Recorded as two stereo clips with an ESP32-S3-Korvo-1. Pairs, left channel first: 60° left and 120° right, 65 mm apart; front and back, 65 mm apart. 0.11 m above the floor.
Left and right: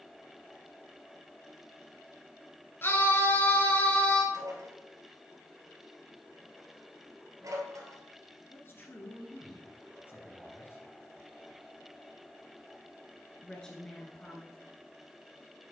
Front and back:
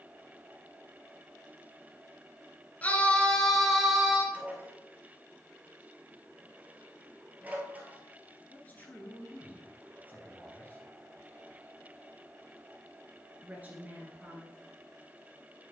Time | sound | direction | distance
2.8 | a scream | 45° left | 1.7 m
4.3 | dishes clattering | 115° right | 1.6 m
8.5 | a man speaking | 45° left | 2.0 m
13.4 | a woman speaking | 130° left | 1.6 m